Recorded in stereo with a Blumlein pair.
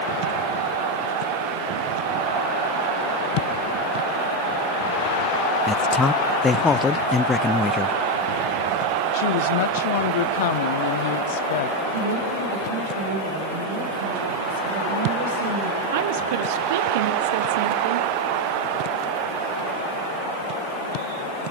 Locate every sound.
5.7 s a man speaking: 15° left, 0.6 m
9.1 s a woman speaking: 55° left, 1.0 m
11.9 s a woman speaking: 60° right, 6.5 m
15.9 s a woman speaking: 55° right, 1.5 m